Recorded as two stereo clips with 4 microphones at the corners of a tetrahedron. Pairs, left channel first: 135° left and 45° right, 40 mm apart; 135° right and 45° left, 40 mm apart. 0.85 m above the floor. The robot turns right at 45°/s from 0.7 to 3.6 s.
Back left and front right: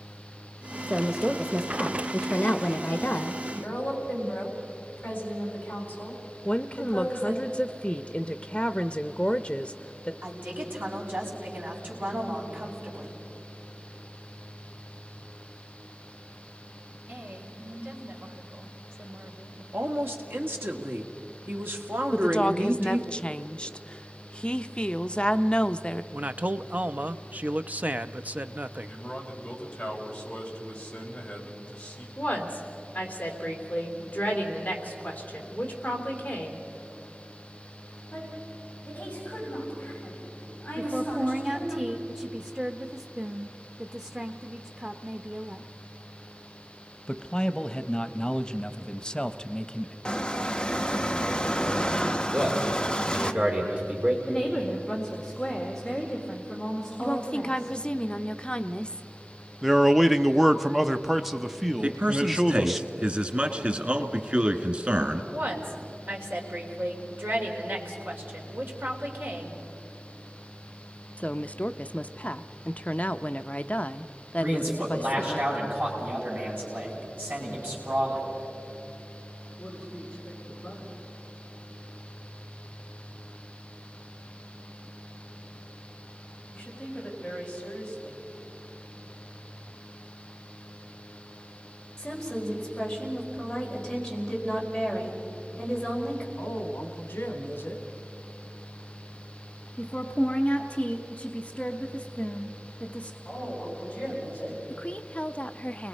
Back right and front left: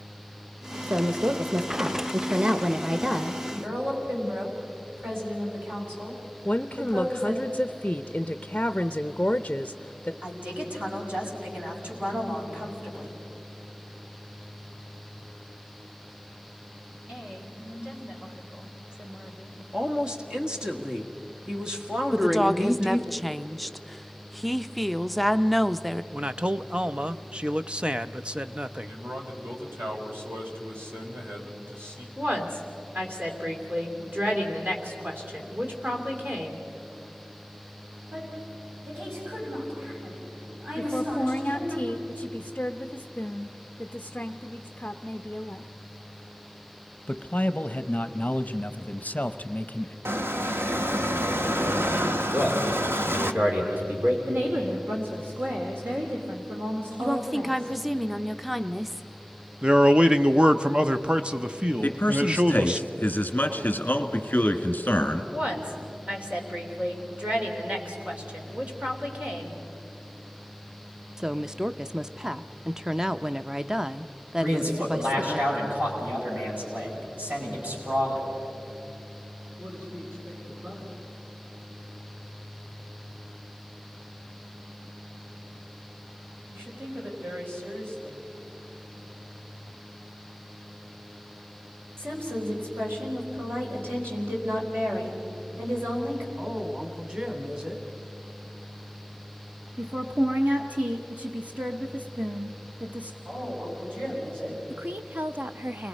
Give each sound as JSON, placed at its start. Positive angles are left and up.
{"t": 0.9, "sound": "a woman speaking", "azimuth_deg": 5, "distance_m": 0.9}
{"t": 3.5, "sound": "a woman speaking", "azimuth_deg": 80, "distance_m": 4.0}
{"t": 6.5, "sound": "a woman speaking", "azimuth_deg": 180, "distance_m": 0.5}
{"t": 10.2, "sound": "a woman speaking", "azimuth_deg": -10, "distance_m": 5.0}
{"t": 17.1, "sound": "a woman speaking", "azimuth_deg": -20, "distance_m": 3.0}
{"t": 19.7, "sound": "a woman speaking", "azimuth_deg": -25, "distance_m": 1.8}
{"t": 22.1, "sound": "a woman speaking", "azimuth_deg": 140, "distance_m": 0.5}
{"t": 26.1, "sound": "a man speaking", "azimuth_deg": -15, "distance_m": 0.6}
{"t": 28.9, "sound": "a man speaking", "azimuth_deg": 70, "distance_m": 4.0}
{"t": 32.2, "sound": "a woman speaking", "azimuth_deg": 85, "distance_m": 3.5}
{"t": 38.1, "sound": "a woman speaking", "azimuth_deg": 80, "distance_m": 6.5}
{"t": 40.8, "sound": "a woman speaking", "azimuth_deg": -100, "distance_m": 0.6}
{"t": 47.1, "sound": "a man speaking", "azimuth_deg": -160, "distance_m": 0.7}
{"t": 50.0, "sound": "a squeak", "azimuth_deg": 65, "distance_m": 0.8}
{"t": 52.3, "sound": "a man speaking", "azimuth_deg": 5, "distance_m": 2.5}
{"t": 54.3, "sound": "a woman speaking", "azimuth_deg": 55, "distance_m": 2.0}
{"t": 57.0, "sound": "a woman speaking", "azimuth_deg": 135, "distance_m": 0.6}
{"t": 59.6, "sound": "a man speaking", "azimuth_deg": 25, "distance_m": 0.6}
{"t": 61.8, "sound": "a man speaking", "azimuth_deg": -95, "distance_m": 1.6}
{"t": 65.3, "sound": "a woman speaking", "azimuth_deg": -15, "distance_m": 3.0}
{"t": 71.2, "sound": "a woman speaking", "azimuth_deg": 115, "distance_m": 0.5}
{"t": 74.4, "sound": "a man speaking", "azimuth_deg": 0, "distance_m": 7.5}
{"t": 79.6, "sound": "a man speaking", "azimuth_deg": 65, "distance_m": 8.0}
{"t": 86.5, "sound": "a woman speaking", "azimuth_deg": 70, "distance_m": 4.5}
{"t": 92.0, "sound": "a woman speaking", "azimuth_deg": 60, "distance_m": 4.5}
{"t": 96.4, "sound": "a woman speaking", "azimuth_deg": 110, "distance_m": 2.5}
{"t": 99.8, "sound": "a woman speaking", "azimuth_deg": 85, "distance_m": 0.9}
{"t": 103.2, "sound": "a woman speaking", "azimuth_deg": 80, "distance_m": 9.5}
{"t": 104.7, "sound": "a woman speaking", "azimuth_deg": 85, "distance_m": 0.6}